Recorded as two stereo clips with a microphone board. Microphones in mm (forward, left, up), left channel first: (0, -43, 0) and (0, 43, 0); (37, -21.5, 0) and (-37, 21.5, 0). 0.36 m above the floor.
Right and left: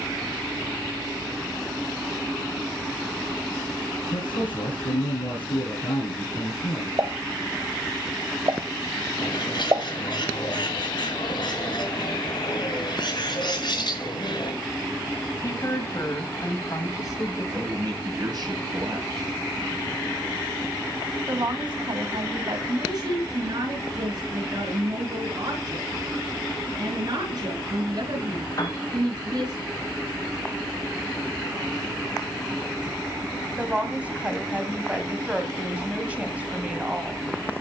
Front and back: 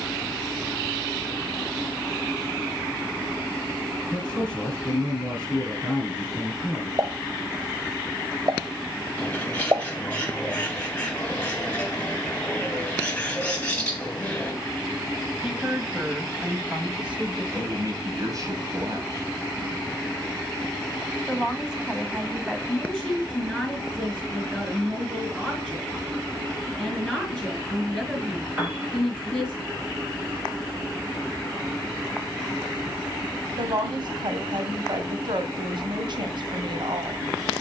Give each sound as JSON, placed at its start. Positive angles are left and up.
{"t": 4.1, "sound": "a man speaking", "azimuth_deg": -110, "distance_m": 6.0}
{"t": 7.0, "sound": "a pop", "azimuth_deg": 120, "distance_m": 1.0}
{"t": 9.2, "sound": "a bird", "azimuth_deg": -100, "distance_m": 2.5}
{"t": 15.4, "sound": "a woman speaking", "azimuth_deg": -135, "distance_m": 2.5}
{"t": 17.5, "sound": "a man speaking", "azimuth_deg": 115, "distance_m": 2.5}
{"t": 21.3, "sound": "a woman speaking", "azimuth_deg": 70, "distance_m": 2.5}
{"t": 22.7, "sound": "a woman speaking", "azimuth_deg": 65, "distance_m": 5.0}
{"t": 28.6, "sound": "a piano", "azimuth_deg": -135, "distance_m": 5.0}
{"t": 33.6, "sound": "a woman speaking", "azimuth_deg": 165, "distance_m": 2.0}